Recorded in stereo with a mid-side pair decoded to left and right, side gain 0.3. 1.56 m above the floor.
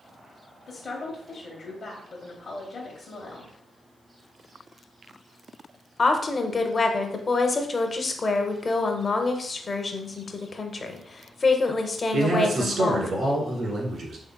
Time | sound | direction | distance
0.7 | a woman speaking | 65° left | 0.9 m
6.0 | a woman speaking | 50° left | 0.6 m
12.1 | a man speaking | 70° right | 1.4 m